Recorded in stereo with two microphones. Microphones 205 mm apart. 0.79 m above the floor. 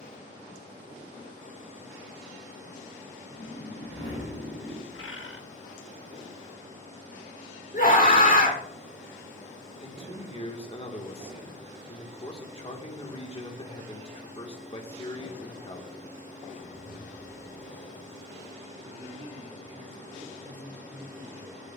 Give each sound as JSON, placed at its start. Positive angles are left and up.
{"t": 3.3, "sound": "a whoosh", "side_deg": 80, "distance_m": 2.5}
{"t": 4.9, "sound": "a bird", "side_deg": 80, "distance_m": 1.0}
{"t": 7.7, "sound": "a scream", "side_deg": 45, "distance_m": 3.0}
{"t": 9.8, "sound": "a man speaking", "side_deg": 25, "distance_m": 1.5}
{"t": 16.6, "sound": "a squeak", "side_deg": 40, "distance_m": 4.0}
{"t": 18.8, "sound": "a man speaking", "side_deg": -25, "distance_m": 1.7}